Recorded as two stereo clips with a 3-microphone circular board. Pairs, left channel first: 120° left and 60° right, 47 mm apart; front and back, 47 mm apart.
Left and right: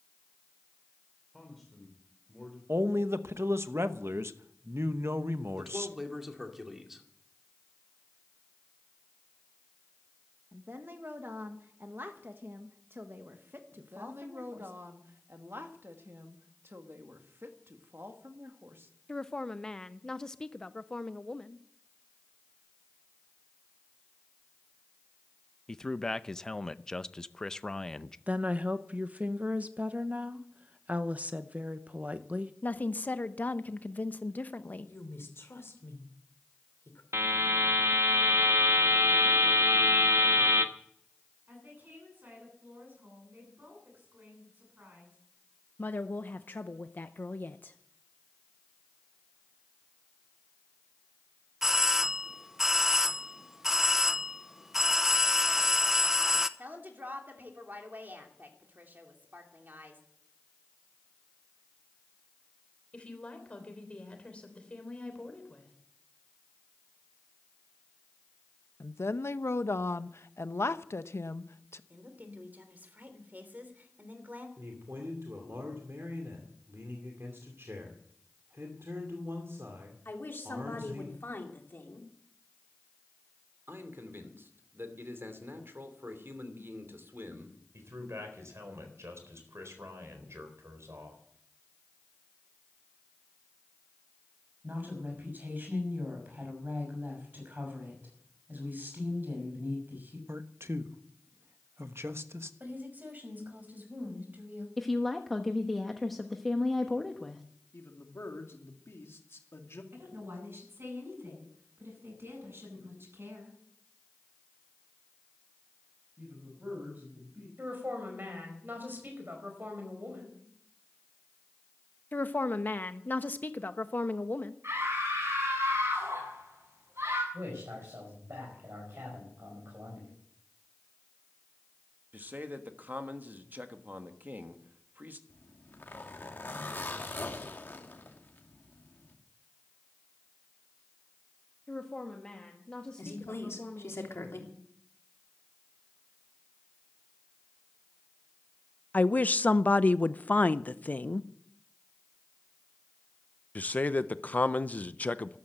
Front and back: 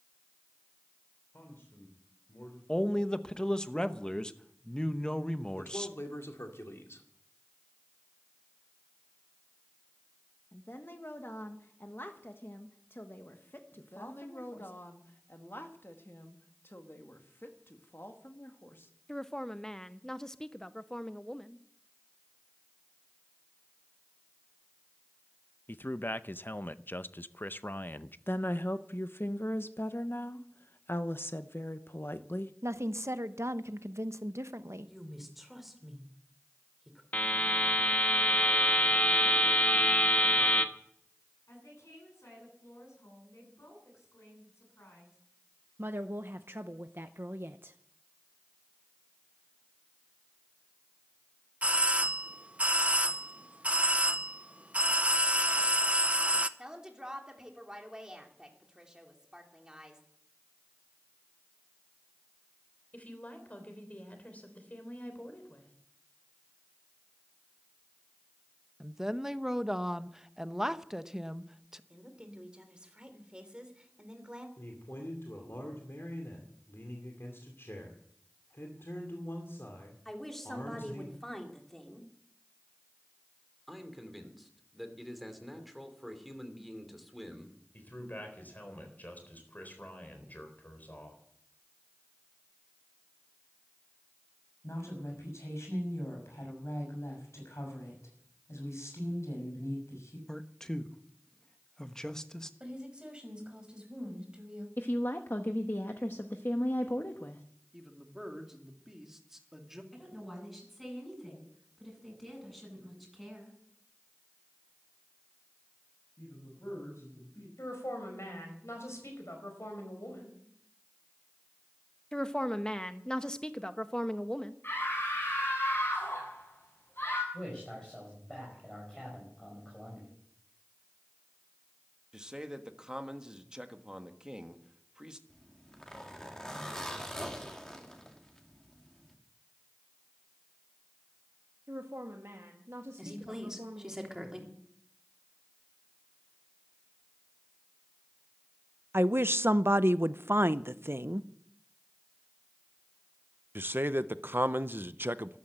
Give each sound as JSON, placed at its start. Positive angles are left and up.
{"t": 1.3, "sound": "a man speaking", "azimuth_deg": 30, "distance_m": 3.5}
{"t": 2.7, "sound": "a man speaking", "azimuth_deg": -70, "distance_m": 1.0}
{"t": 5.5, "sound": "a man speaking", "azimuth_deg": 25, "distance_m": 2.0}
{"t": 10.5, "sound": "a woman speaking", "azimuth_deg": -30, "distance_m": 1.5}
{"t": 13.7, "sound": "a woman speaking", "azimuth_deg": -35, "distance_m": 2.0}
{"t": 19.1, "sound": "a woman speaking", "azimuth_deg": 60, "distance_m": 0.5}
{"t": 25.7, "sound": "a man speaking", "azimuth_deg": 45, "distance_m": 0.5}
{"t": 28.3, "sound": "a woman speaking", "azimuth_deg": -10, "distance_m": 1.0}
{"t": 32.6, "sound": "a woman speaking", "azimuth_deg": 170, "distance_m": 0.8}
{"t": 34.9, "sound": "a woman speaking", "azimuth_deg": 95, "distance_m": 3.0}
{"t": 37.1, "sound": "a buzzer", "azimuth_deg": -55, "distance_m": 1.2}
{"t": 41.5, "sound": "a woman speaking", "azimuth_deg": -10, "distance_m": 9.5}
{"t": 45.8, "sound": "a woman speaking", "azimuth_deg": 155, "distance_m": 0.6}
{"t": 51.6, "sound": "a doorbell", "azimuth_deg": -135, "distance_m": 0.7}
{"t": 56.6, "sound": "a woman speaking", "azimuth_deg": -105, "distance_m": 3.0}
{"t": 62.9, "sound": "a woman speaking", "azimuth_deg": 55, "distance_m": 3.5}
{"t": 68.8, "sound": "a woman speaking", "azimuth_deg": 100, "distance_m": 0.7}
{"t": 71.9, "sound": "a woman speaking", "azimuth_deg": -110, "distance_m": 3.5}
{"t": 74.6, "sound": "a man speaking", "azimuth_deg": -35, "distance_m": 2.5}
{"t": 80.0, "sound": "a woman speaking", "azimuth_deg": 85, "distance_m": 2.5}
{"t": 83.7, "sound": "a man speaking", "azimuth_deg": -90, "distance_m": 2.5}
{"t": 87.7, "sound": "a man speaking", "azimuth_deg": -55, "distance_m": 4.0}
{"t": 94.6, "sound": "a woman speaking", "azimuth_deg": -10, "distance_m": 6.5}
{"t": 100.3, "sound": "a man speaking", "azimuth_deg": -75, "distance_m": 1.2}
{"t": 102.6, "sound": "a woman speaking", "azimuth_deg": -110, "distance_m": 5.5}
{"t": 104.8, "sound": "a woman speaking", "azimuth_deg": 35, "distance_m": 1.0}
{"t": 107.7, "sound": "a man speaking", "azimuth_deg": 100, "distance_m": 2.5}
{"t": 109.9, "sound": "a woman speaking", "azimuth_deg": -85, "distance_m": 9.5}
{"t": 116.2, "sound": "a man speaking", "azimuth_deg": -5, "distance_m": 6.0}
{"t": 117.6, "sound": "a woman speaking", "azimuth_deg": -15, "distance_m": 5.5}
{"t": 122.1, "sound": "a woman speaking", "azimuth_deg": 75, "distance_m": 1.0}
{"t": 124.6, "sound": "a scream", "azimuth_deg": -40, "distance_m": 7.5}
{"t": 127.3, "sound": "a man speaking", "azimuth_deg": -75, "distance_m": 5.5}
{"t": 132.1, "sound": "a man speaking", "azimuth_deg": -105, "distance_m": 1.3}
{"t": 135.3, "sound": "a zipper", "azimuth_deg": 80, "distance_m": 2.5}
{"t": 141.7, "sound": "a woman speaking", "azimuth_deg": -170, "distance_m": 1.7}
{"t": 143.0, "sound": "a woman speaking", "azimuth_deg": 105, "distance_m": 3.5}
{"t": 148.9, "sound": "a woman speaking", "azimuth_deg": 165, "distance_m": 0.6}
{"t": 153.6, "sound": "a man speaking", "azimuth_deg": 165, "distance_m": 0.7}